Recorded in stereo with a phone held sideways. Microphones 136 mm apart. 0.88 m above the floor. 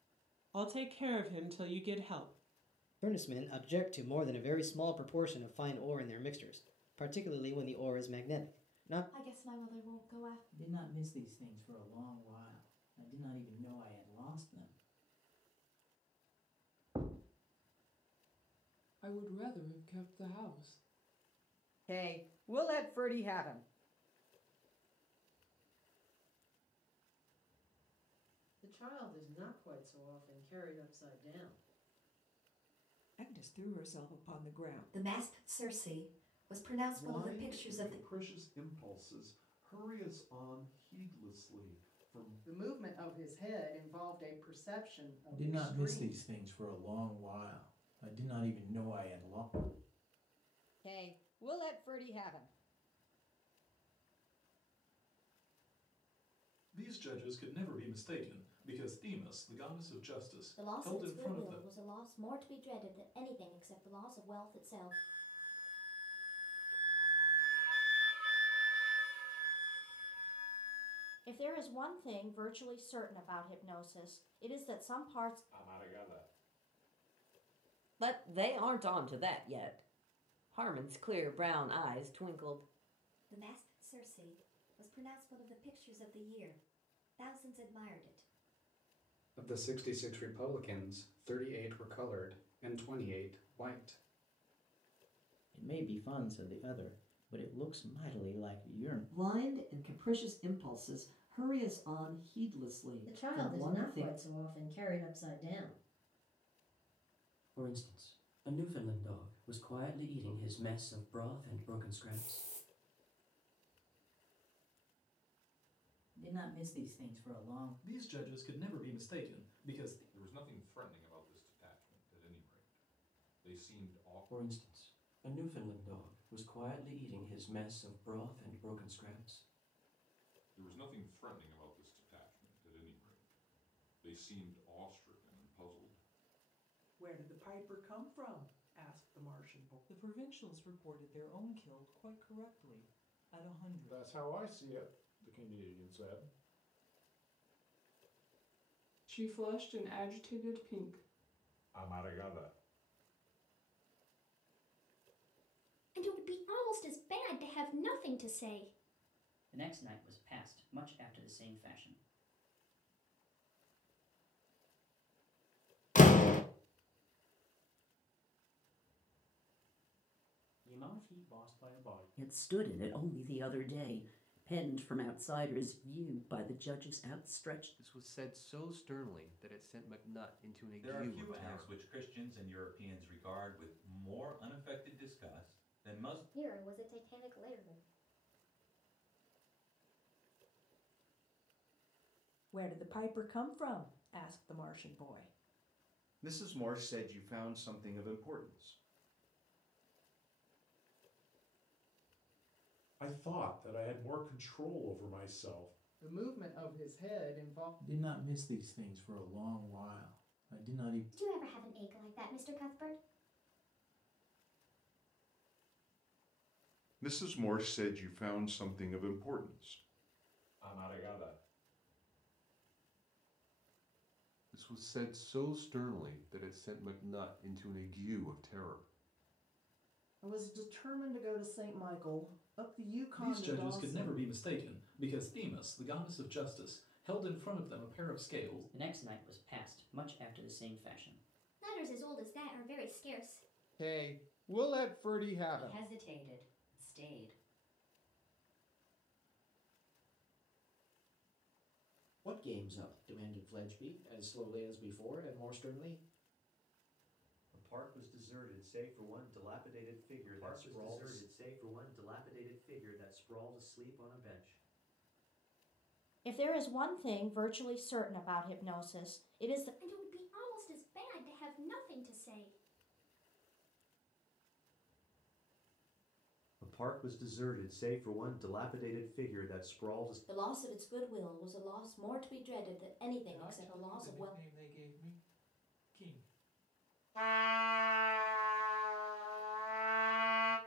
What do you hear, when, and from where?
0.5 s a woman speaking: 45° right (ahead or behind), 0.6 m
3.0 s a man speaking: 60° left (ahead or behind), 0.5 m
9.1 s a woman speaking: 45° left (ahead or behind), 1.7 m
10.5 s a man speaking: 50° left (ahead or behind), 1.5 m
16.9 s a thud: 30° right (ahead or behind), 0.5 m
19.0 s a woman speaking: 35° left (ahead or behind), 0.9 m
21.9 s a woman speaking: 15° left (ahead or behind), 0.6 m
28.6 s a woman speaking: 55° left (ahead or behind), 2.5 m
33.2 s a woman speaking: 55° left (ahead or behind), 0.7 m
34.9 s a woman speaking: 55° right (ahead or behind), 1.6 m
37.0 s a man speaking: 20° left (ahead or behind), 1.4 m
42.5 s a woman speaking: 5° left (ahead or behind), 2.5 m
45.3 s a man speaking: 45° right (ahead or behind), 1.2 m
49.5 s a thud: 70° left (ahead or behind), 2.5 m
50.8 s a woman speaking: 40° left (ahead or behind), 0.5 m
56.7 s a man speaking: centre (ahead or behind), 2.5 m
60.6 s a woman speaking: 40° left (ahead or behind), 1.3 m
64.9 s a flute: 10° right (ahead or behind), 2 m
71.3 s a woman speaking: 40° left (ahead or behind), 0.7 m
75.5 s a man speaking: 70° left (ahead or behind), 1.7 m
78.0 s a woman speaking: 50° right (ahead or behind), 0.5 m
83.3 s a woman speaking: 45° right (ahead or behind), 1.2 m
89.4 s a man speaking: 55° left (ahead or behind), 2.5 m
95.5 s a man speaking: 45° left (ahead or behind), 0.7 m
99.1 s a man speaking: 45° right (ahead or behind), 1.5 m
103.1 s a woman speaking: 50° left (ahead or behind), 1.4 m
107.6 s a man speaking: 35° left (ahead or behind), 1.8 m
112.1 s a hiss: 55° right (ahead or behind), 0.9 m
116.2 s a man speaking: 15° right (ahead or behind), 2.5 m
117.8 s a man speaking: 30° left (ahead or behind), 1.5 m
120.1 s a man speaking: 45° left (ahead or behind), 1.8 m
124.3 s a man speaking: 60° left (ahead or behind), 2.0 m
130.6 s a man speaking: 65° left (ahead or behind), 2 m
137.0 s a woman speaking: 10° right (ahead or behind), 1.7 m
139.9 s a woman speaking: 55° left (ahead or behind), 0.8 m
143.9 s a man speaking: 55° left (ahead or behind), 1.3 m
149.1 s a woman speaking: 5° left (ahead or behind), 1.8 m
151.7 s a man speaking: 20° left (ahead or behind), 0.8 m
155.9 s a woman speaking: 60° left (ahead or behind), 0.8 m
159.5 s a man speaking: 70° right (ahead or behind), 1.5 m
165.9 s a door slam: 70° left (ahead or behind), 0.5 m
170.7 s a man speaking: 45° left (ahead or behind), 1.3 m
172.2 s a woman speaking: 15° left (ahead or behind), 0.6 m
177.8 s a man speaking: 5° left (ahead or behind), 0.6 m
180.8 s a man speaking: 10° right (ahead or behind), 2.5 m
186.3 s a woman speaking: 25° left (ahead or behind), 1.3 m
192.5 s a woman speaking: 35° left (ahead or behind), 0.8 m
196.2 s a man speaking: 25° right (ahead or behind), 1.1 m
203.0 s a man speaking: 55° left (ahead or behind), 1.4 m
206.0 s a woman speaking: 35° left (ahead or behind), 0.9 m
207.8 s a man speaking: 35° right (ahead or behind), 1.0 m
211.1 s a woman speaking: 10° right (ahead or behind), 2.5 m
217.0 s a man speaking: 5° left (ahead or behind), 0.8 m
220.6 s a man speaking: 40° left (ahead or behind), 1.7 m
224.5 s a man speaking: 30° right (ahead or behind), 0.7 m
230.2 s a woman speaking: 40° right (ahead or behind), 0.8 m
233.2 s a man speaking: 35° left (ahead or behind), 1.5 m
238.7 s a man speaking: 40° right (ahead or behind), 1.2 m
241.6 s a woman speaking: 70° left (ahead or behind), 1.6 m
243.8 s a woman speaking: 35° left (ahead or behind), 0.5 m
245.6 s a woman speaking: 55° left (ahead or behind), 2.5 m
252.2 s a man speaking: 35° left (ahead or behind), 1.4 m
257.5 s a man speaking: 60° right (ahead or behind), 1.5 m
260.2 s a man speaking: 15° right (ahead or behind), 2.5 m
266.2 s a woman speaking: 40° left (ahead or behind), 0.6 m
269.8 s a woman speaking: 15° left (ahead or behind), 1.5 m
276.6 s a man speaking: 30° left (ahead or behind), 0.9 m
280.3 s a woman speaking: 40° left (ahead or behind), 1.3 m
283.3 s a woman speaking: 15° left (ahead or behind), 2 m
287.1 s a trumpet: 50° left (ahead or behind), 2.5 m